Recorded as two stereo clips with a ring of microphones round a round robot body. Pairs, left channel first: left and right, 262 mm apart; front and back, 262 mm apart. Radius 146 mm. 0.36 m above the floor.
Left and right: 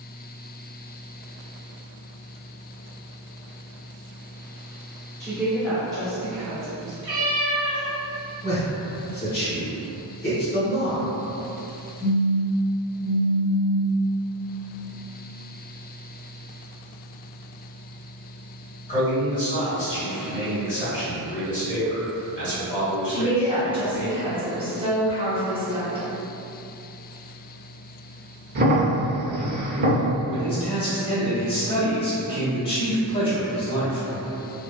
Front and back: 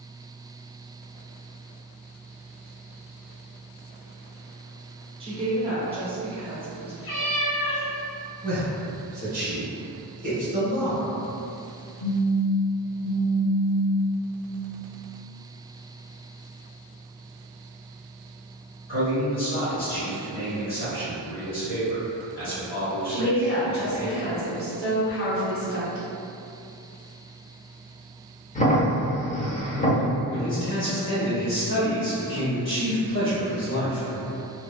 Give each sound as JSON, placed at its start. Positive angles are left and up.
{"t": 5.2, "sound": "a woman speaking", "azimuth_deg": 175, "distance_m": 1.0}
{"t": 7.0, "sound": "a cat meowing", "azimuth_deg": -15, "distance_m": 1.4}
{"t": 8.4, "sound": "a man speaking", "azimuth_deg": 130, "distance_m": 1.1}
{"t": 12.0, "sound": "a phone buzzing", "azimuth_deg": -10, "distance_m": 1.8}
{"t": 18.9, "sound": "a man speaking", "azimuth_deg": 35, "distance_m": 1.8}
{"t": 23.1, "sound": "a woman speaking", "azimuth_deg": -20, "distance_m": 1.8}
{"t": 28.6, "sound": "a crack", "azimuth_deg": -50, "distance_m": 0.7}
{"t": 30.3, "sound": "a man speaking", "azimuth_deg": 25, "distance_m": 1.4}